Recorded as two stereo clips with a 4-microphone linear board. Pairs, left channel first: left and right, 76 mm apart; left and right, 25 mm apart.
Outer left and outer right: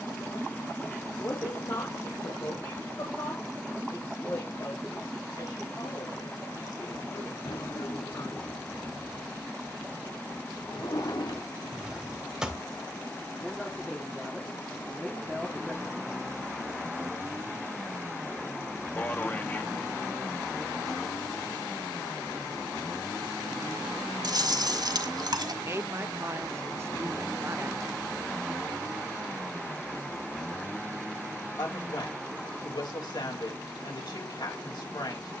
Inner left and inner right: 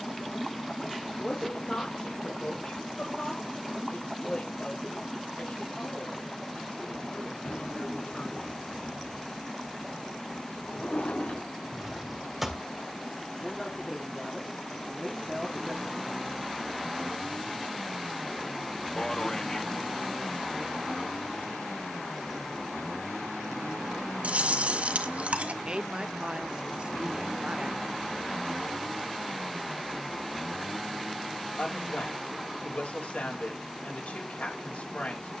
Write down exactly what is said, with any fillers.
Was it not typical for Bob to exploit Elvis as his follower? Investigating Dallas, Ray Bell presents Auto Ranger. Made my pile using fire. Under the whistle sounded, and the two captains sprang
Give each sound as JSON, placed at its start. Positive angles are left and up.
{"t": 1.2, "sound": "a woman speaking", "side_deg": 40, "distance_m": 2.5}
{"t": 7.5, "sound": "a drawer", "side_deg": 75, "distance_m": 5.5}
{"t": 11.7, "sound": "a drawer", "side_deg": -10, "distance_m": 1.8}
{"t": 13.4, "sound": "a woman speaking", "side_deg": 5, "distance_m": 2.5}
{"t": 19.0, "sound": "a man speaking", "side_deg": 25, "distance_m": 1.2}
{"t": 24.2, "sound": "chewing", "side_deg": -65, "distance_m": 1.7}
{"t": 25.6, "sound": "a woman speaking", "side_deg": -35, "distance_m": 0.8}
{"t": 31.6, "sound": "a woman speaking", "side_deg": 80, "distance_m": 4.5}